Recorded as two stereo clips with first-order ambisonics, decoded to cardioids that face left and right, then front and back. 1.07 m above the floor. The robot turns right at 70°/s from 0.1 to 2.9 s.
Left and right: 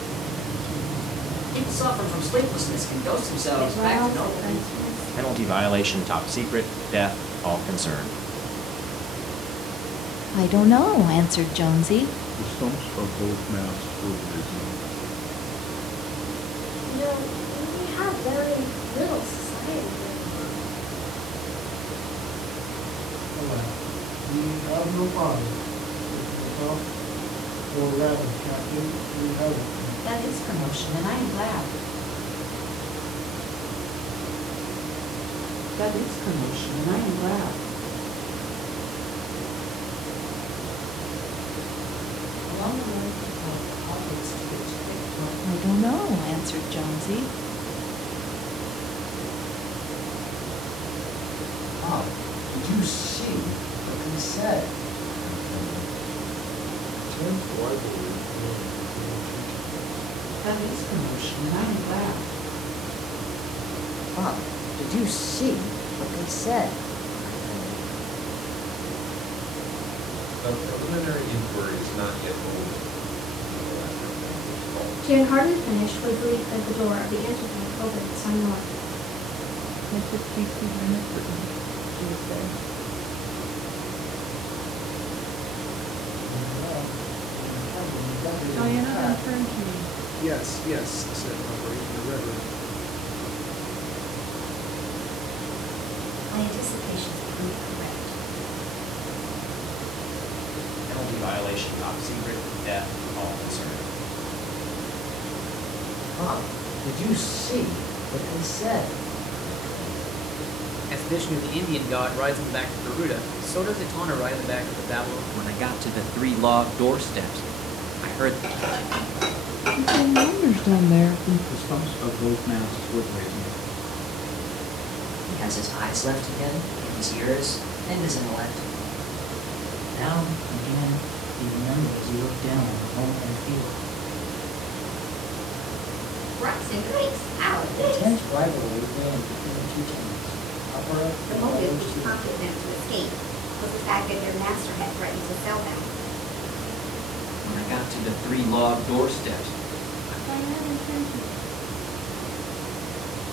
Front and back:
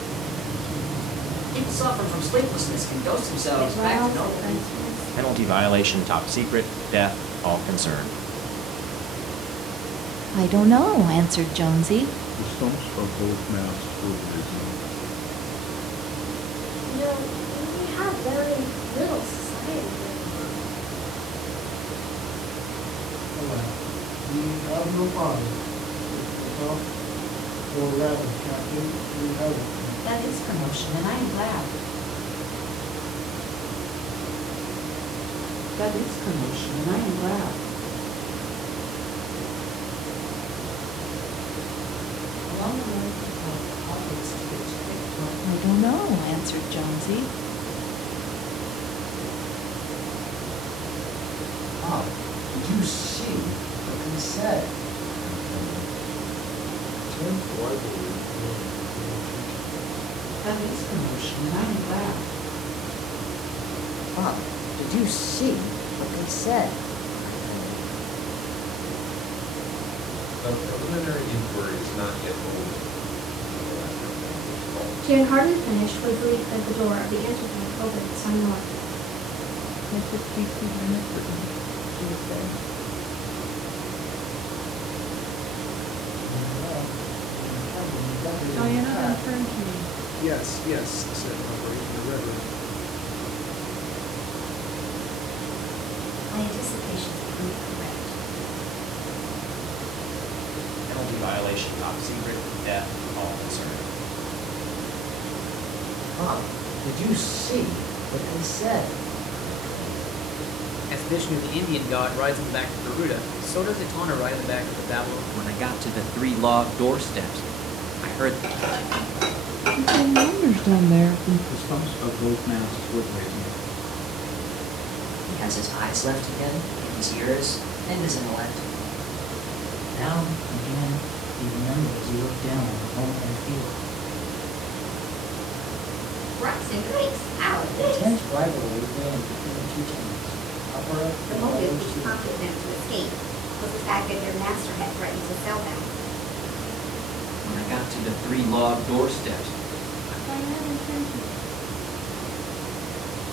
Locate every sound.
1.5 s a man speaking: 115° left, 5 m; by 4.6 s 150° right, 5 m
3.6 s a woman speaking: 135° right, 3 m
5.2 s a man speaking: 165° right, 0.7 m
10.3 s a woman speaking: 125° left, 0.5 m
12.4 s a man speaking: 10° left, 0.6 m
16.8 s a woman speaking: 115° left, 3.5 m
23.4 s a man speaking: 100° right, 5 m
30.0 s a woman speaking: 35° left, 2.5 m
35.8 s a woman speaking: 120° right, 1.2 m
42.5 s a woman speaking: 100° left, 3.5 m
45.4 s a woman speaking: 5° left, 0.9 m
51.8 s a man speaking: 110° left, 4 m
56.9 s a man speaking: 70° right, 2.5 m
60.4 s a woman speaking: 110° right, 3.5 m
64.2 s a man speaking: 20° left, 0.9 m
70.4 s a man speaking: 65° right, 2.5 m
75.0 s a woman speaking: 145° left, 1.9 m
79.9 s a woman speaking: 50° right, 0.8 m
86.2 s a woman speaking: 70° left, 3 m
88.5 s a woman speaking: 125° right, 0.7 m
90.2 s a man speaking: 10° left, 1.1 m
96.3 s a woman speaking: 85° right, 3.5 m
100.9 s a man speaking: 165° left, 3 m
106.2 s a man speaking: 155° left, 3 m
110.9 s a man speaking: straight ahead, 1.0 m
115.3 s a man speaking: 120° right, 0.7 m
118.4 s dishes clattering: 160° right, 2 m
119.8 s a woman speaking: 130° left, 0.5 m
121.5 s a man speaking: 45° left, 2 m
125.3 s a man speaking: 170° right, 3.5 m
129.9 s a man speaking: 95° right, 3 m
136.4 s a woman speaking: 125° right, 5.5 m
137.8 s a man speaking: 110° left, 1.5 m
141.3 s a woman speaking: 115° right, 5 m
147.4 s a man speaking: 110° left, 4 m
150.2 s a woman speaking: 120° right, 5.5 m